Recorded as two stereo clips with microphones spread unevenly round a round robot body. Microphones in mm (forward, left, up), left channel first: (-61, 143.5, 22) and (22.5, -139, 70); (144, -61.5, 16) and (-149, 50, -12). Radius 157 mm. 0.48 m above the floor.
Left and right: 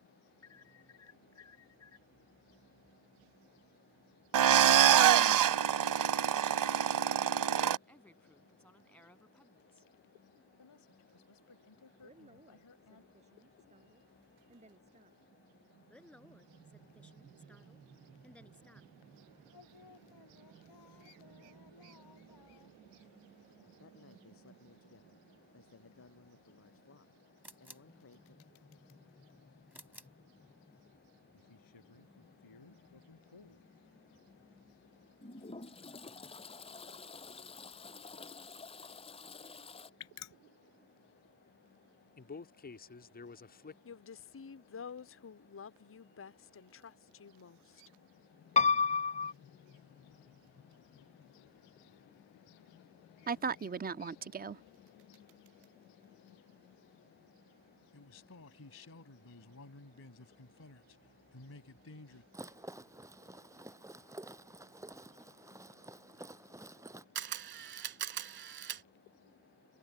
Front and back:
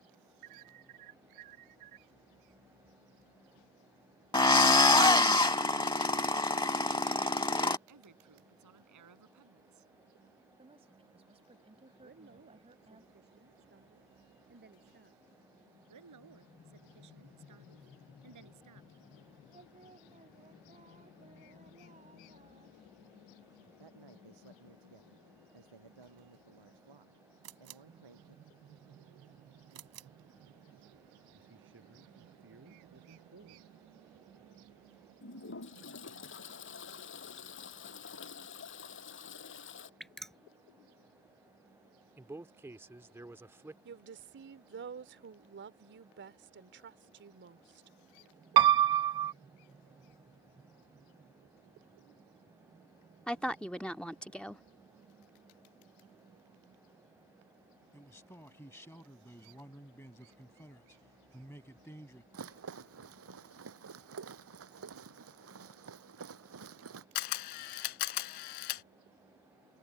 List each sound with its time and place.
0.4 s an alarm: 175° right
4.3 s a drill: 100° right
7.9 s a woman speaking: 170° right
10.6 s a woman speaking: 85° left
12.0 s a woman speaking: 140° right
15.9 s a woman speaking: 165° right
19.5 s singing: 90° left
23.8 s a man speaking: 155° left
27.4 s a camera shutter: 160° right
31.3 s a man speaking: 105° left
35.2 s a toilet flushing: 35° left
40.0 s dripping: 65° left
42.2 s a man speaking: 85° left
43.9 s a woman speaking: 120° left
48.6 s a piano: 175° left
53.3 s a woman speaking: 115° right
57.9 s a man speaking: 60° left
62.3 s a rattle: 155° right
67.2 s a camera shutter: 20° right